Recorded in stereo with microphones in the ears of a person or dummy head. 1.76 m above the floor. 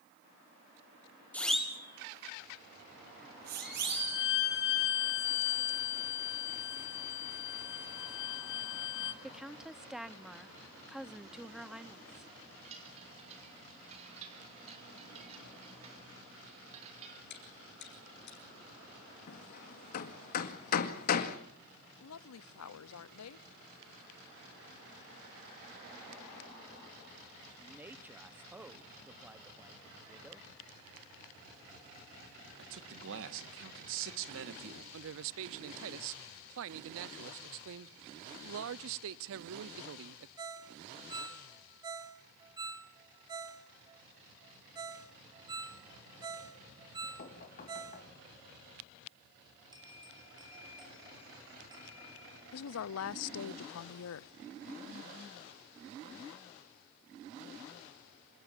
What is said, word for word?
The Countess Dagmar, cousin to Her Highness. Lovely flowers, aren't they? Nature, I suppose, replied the white widow. I took the glass and counted six men at the... Under Vespasian and Titus, Pliny the naturalist exclaimed, "Large estates have ruined Italy." This was our last stage upon the earth.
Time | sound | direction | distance
1.3 | a siren | 10° left (ahead or behind) | 2 m
4.0 | a violin | 60° left (ahead or behind) | 3.5 m
9.2 | a woman speaking | centre (ahead or behind) | 0.9 m
12.6 | a chime | 35° right (ahead or behind) | 5 m
17.3 | chewing | 55° left (ahead or behind) | 5 m
19.3 | hammering | 50° left (ahead or behind) | 2 m
22.0 | a woman speaking | 85° left | 0.8 m
27.6 | a man speaking | 10° right (ahead or behind) | 1.0 m
32.6 | a man speaking | 70° right (ahead or behind) | 2.5 m
34.9 | a man speaking | 75° right (ahead or behind) | 0.7 m
40.4 | a ringtone | 20° right (ahead or behind) | 1.6 m
47.2 | knocking | 45° left (ahead or behind) | 4 m
49.7 | a bell | 20° right (ahead or behind) | 7 m
52.5 | a woman speaking | 70° left (ahead or behind) | 0.7 m